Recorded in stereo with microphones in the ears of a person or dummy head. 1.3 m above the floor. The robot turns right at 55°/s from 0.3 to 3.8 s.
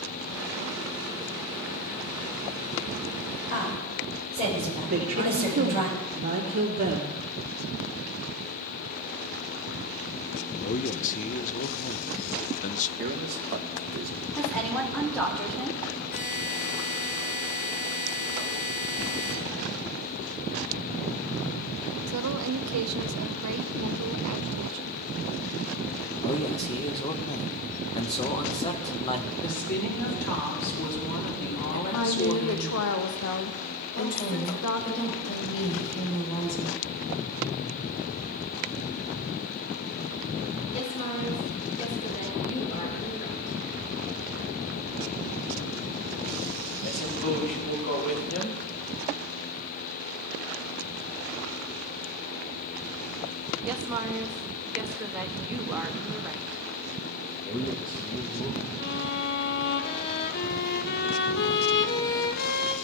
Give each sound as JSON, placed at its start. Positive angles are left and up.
{"t": 3.5, "sound": "a woman speaking", "side_deg": 60, "distance_m": 6.0}
{"t": 4.9, "sound": "a woman speaking", "side_deg": -50, "distance_m": 2.5}
{"t": 10.6, "sound": "a man speaking", "side_deg": 40, "distance_m": 0.5}
{"t": 13.0, "sound": "a man speaking", "side_deg": -50, "distance_m": 1.4}
{"t": 14.3, "sound": "a woman speaking", "side_deg": 5, "distance_m": 3.0}
{"t": 16.1, "sound": "a buzzer", "side_deg": 65, "distance_m": 6.0}
{"t": 22.1, "sound": "a woman speaking", "side_deg": -90, "distance_m": 0.8}
{"t": 26.2, "sound": "a man speaking", "side_deg": 30, "distance_m": 1.2}
{"t": 29.4, "sound": "a woman speaking", "side_deg": 65, "distance_m": 4.0}
{"t": 31.7, "sound": "a woman speaking", "side_deg": 75, "distance_m": 1.0}
{"t": 34.0, "sound": "a woman speaking", "side_deg": 50, "distance_m": 4.5}
{"t": 40.7, "sound": "a woman speaking", "side_deg": 45, "distance_m": 6.0}
{"t": 46.8, "sound": "a woman speaking", "side_deg": 90, "distance_m": 4.5}
{"t": 53.6, "sound": "a woman speaking", "side_deg": -15, "distance_m": 1.4}
{"t": 57.5, "sound": "a man speaking", "side_deg": 25, "distance_m": 1.8}
{"t": 58.8, "sound": "a violin", "side_deg": 50, "distance_m": 0.7}